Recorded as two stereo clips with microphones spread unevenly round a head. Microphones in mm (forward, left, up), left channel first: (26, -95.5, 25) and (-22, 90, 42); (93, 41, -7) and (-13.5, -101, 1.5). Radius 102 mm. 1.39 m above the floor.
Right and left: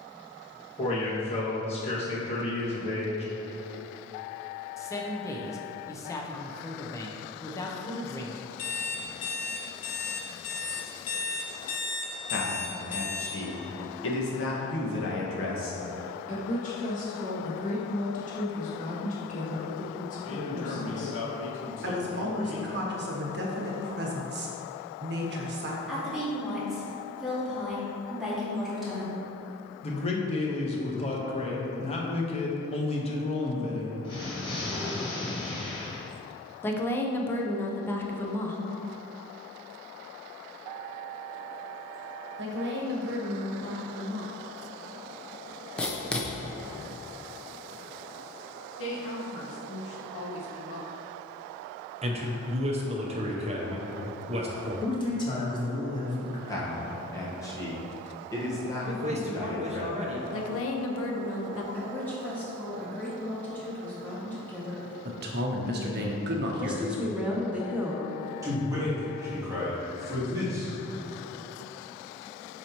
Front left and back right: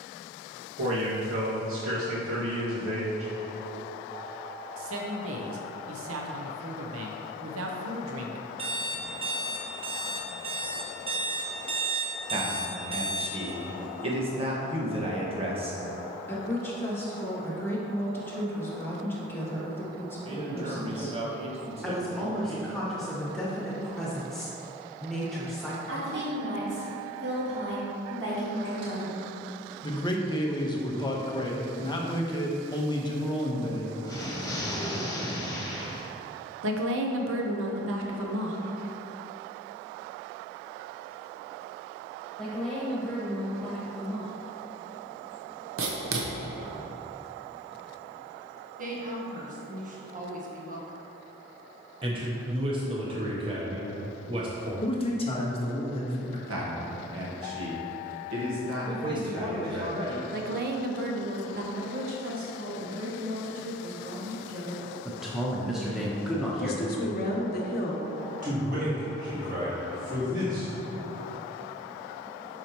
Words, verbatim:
Poor young fellow, scarcely thirty years of age. Seven days he sat on the riverbank without food or drink. Ah, Majesty, it is not you that I address. At which festival a great multitude was gotten together with the woods of rivers. I was almost conscious of a definite presence. Nature silent. At the meetings, Philippi, begging Jerusalem. The great dailies were thought great, not wicked, only general and vague. Like laying a burden on the back of a moth. Like laying a burden on the back of a moth. Stay comforts, and you should always be welcome. Enter U S Military Academy, West Point. Three times the little ah, and she. It is not a waste of time. Like laying a burden on the back of which festival a great multitude was brought together. The tall Mister Dane could not hear this. We rounded the hill. To wait, she cried, for this.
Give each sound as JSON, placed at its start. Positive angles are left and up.
{"t": 0.8, "sound": "a man speaking", "azimuth_deg": -135, "distance_m": 2.0}
{"t": 4.8, "sound": "a man speaking", "azimuth_deg": -150, "distance_m": 0.8}
{"t": 8.6, "sound": "an alarm clock", "azimuth_deg": -75, "distance_m": 0.9}
{"t": 12.3, "sound": "a man speaking", "azimuth_deg": -70, "distance_m": 1.6}
{"t": 16.3, "sound": "a woman speaking", "azimuth_deg": -25, "distance_m": 2.0}
{"t": 20.2, "sound": "a man speaking", "azimuth_deg": -70, "distance_m": 1.7}
{"t": 21.8, "sound": "a woman speaking", "azimuth_deg": 140, "distance_m": 1.2}
{"t": 25.9, "sound": "a woman speaking", "azimuth_deg": -165, "distance_m": 2.0}
{"t": 29.8, "sound": "a man speaking", "azimuth_deg": -15, "distance_m": 1.2}
{"t": 34.0, "sound": "an explosion", "azimuth_deg": -15, "distance_m": 1.6}
{"t": 36.6, "sound": "a woman speaking", "azimuth_deg": -155, "distance_m": 0.8}
{"t": 42.4, "sound": "a woman speaking", "azimuth_deg": 140, "distance_m": 1.3}
{"t": 45.8, "sound": "writing", "azimuth_deg": -160, "distance_m": 0.8}
{"t": 48.8, "sound": "a woman speaking", "azimuth_deg": -80, "distance_m": 1.6}
{"t": 52.0, "sound": "a man speaking", "azimuth_deg": 165, "distance_m": 0.9}
{"t": 54.8, "sound": "a man speaking", "azimuth_deg": -5, "distance_m": 1.4}
{"t": 56.5, "sound": "a man speaking", "azimuth_deg": -150, "distance_m": 1.4}
{"t": 58.9, "sound": "a man speaking", "azimuth_deg": 165, "distance_m": 1.1}
{"t": 60.3, "sound": "a woman speaking", "azimuth_deg": -95, "distance_m": 0.9}
{"t": 61.7, "sound": "a woman speaking", "azimuth_deg": -155, "distance_m": 2.0}
{"t": 65.0, "sound": "a man speaking", "azimuth_deg": 145, "distance_m": 0.9}
{"t": 66.6, "sound": "a woman speaking", "azimuth_deg": 20, "distance_m": 1.2}
{"t": 68.4, "sound": "a man speaking", "azimuth_deg": 180, "distance_m": 2.0}